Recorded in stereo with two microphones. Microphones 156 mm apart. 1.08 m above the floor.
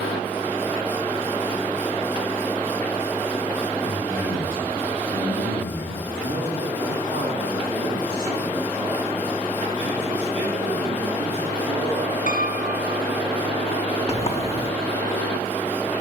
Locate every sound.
3.8 s a man speaking: 20° right (ahead or behind), 5 m; by 6.0 s 15° right (ahead or behind), 6 m
6.0 s a man speaking: 30° right (ahead or behind), 7.5 m
12.3 s a piano: 55° left (ahead or behind), 0.8 m
14.1 s a sliding door: 40° left (ahead or behind), 1.1 m